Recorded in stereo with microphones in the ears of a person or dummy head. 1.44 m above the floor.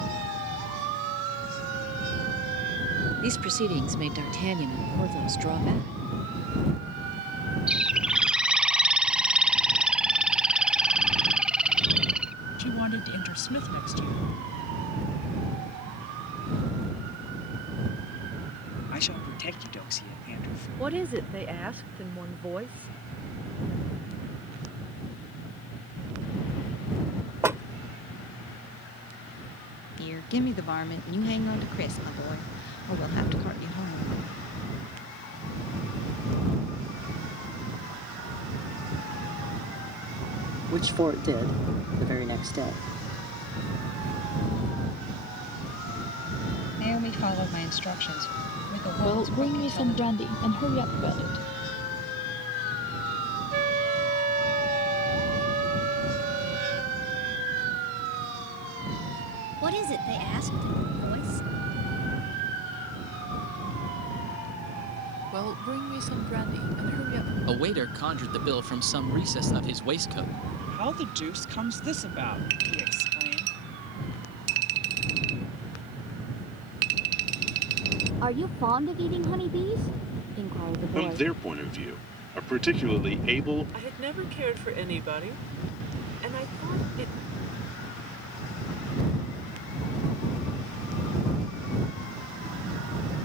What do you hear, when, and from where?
3.2 s a woman speaking: 35° right (ahead or behind)
7.7 s a bird: 10° right (ahead or behind)
12.6 s a woman speaking: 80° left
18.9 s a man speaking: 50° left (ahead or behind)
20.8 s a woman speaking: 5° right (ahead or behind)
27.4 s a door slam: 10° right (ahead or behind)
30.0 s a woman speaking: 55° left (ahead or behind)
40.7 s a man speaking: 15° right (ahead or behind)
46.8 s a woman speaking: 45° left (ahead or behind)
49.0 s a woman speaking: 30° left (ahead or behind)
53.5 s a flute: 45° right (ahead or behind)
59.6 s a woman speaking: 90° right
65.3 s a woman speaking: 45° right (ahead or behind)
67.5 s a man speaking: 75° right (ahead or behind)
70.7 s a woman speaking: 40° right (ahead or behind)
72.5 s a clink: 60° right (ahead or behind)
78.2 s a woman speaking: 25° right (ahead or behind)
81.0 s a man speaking: 5° right (ahead or behind)
83.7 s a woman speaking: 35° right (ahead or behind)